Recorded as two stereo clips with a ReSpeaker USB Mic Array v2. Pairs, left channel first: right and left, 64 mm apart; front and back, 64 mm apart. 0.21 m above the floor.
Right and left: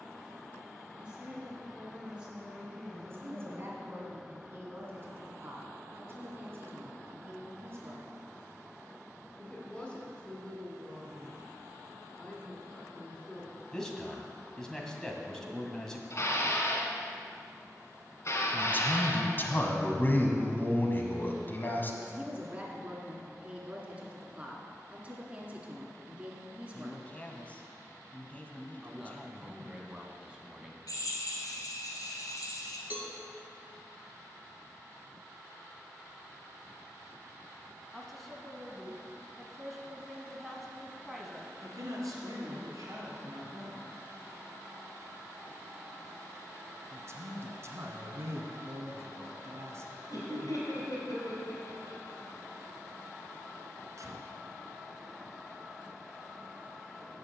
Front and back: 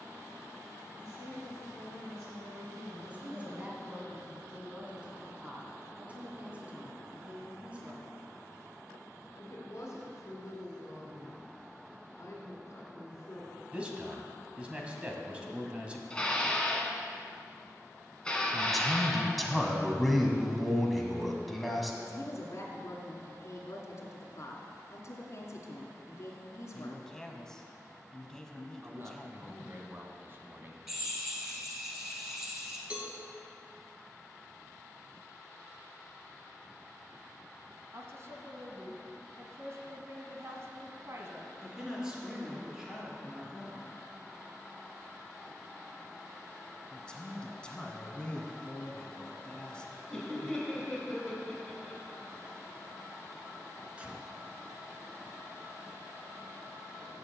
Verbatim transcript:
This time, his next step was to organize a... Attending time, a ray of new morning, or a blast... He was a rapid worker, gave royalty to the clock, went to the fancy tune, and gave her peace. You were careless. You gave her meat, I'm which not had... doing very well this morning. After supper will do, but first we'll bring the house to Kaiser. I cannot stand with a child in my home. Attending time, a ray of new morning, or a blast...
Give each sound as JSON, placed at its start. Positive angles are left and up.
{"t": 1.0, "sound": "a woman speaking", "azimuth_deg": 165, "distance_m": 4.5}
{"t": 3.1, "sound": "a woman speaking", "azimuth_deg": 120, "distance_m": 2.0}
{"t": 9.4, "sound": "a woman speaking", "azimuth_deg": -20, "distance_m": 2.0}
{"t": 13.7, "sound": "a man speaking", "azimuth_deg": -150, "distance_m": 1.5}
{"t": 16.1, "sound": "dishes clattering", "azimuth_deg": -75, "distance_m": 1.4}
{"t": 18.5, "sound": "a man speaking", "azimuth_deg": -90, "distance_m": 1.4}
{"t": 22.0, "sound": "a woman speaking", "azimuth_deg": 25, "distance_m": 2.0}
{"t": 26.7, "sound": "a man speaking", "azimuth_deg": -70, "distance_m": 1.0}
{"t": 28.8, "sound": "a man speaking", "azimuth_deg": 155, "distance_m": 1.4}
{"t": 30.9, "sound": "a drill", "azimuth_deg": -95, "distance_m": 2.0}
{"t": 32.9, "sound": "a cowbell", "azimuth_deg": 125, "distance_m": 1.4}
{"t": 37.9, "sound": "a woman speaking", "azimuth_deg": 180, "distance_m": 1.4}
{"t": 41.6, "sound": "a man speaking", "azimuth_deg": 110, "distance_m": 2.5}
{"t": 46.9, "sound": "a man speaking", "azimuth_deg": 70, "distance_m": 1.6}
{"t": 50.1, "sound": "laughter", "azimuth_deg": -80, "distance_m": 3.5}
{"t": 54.0, "sound": "a gunshot", "azimuth_deg": 110, "distance_m": 0.9}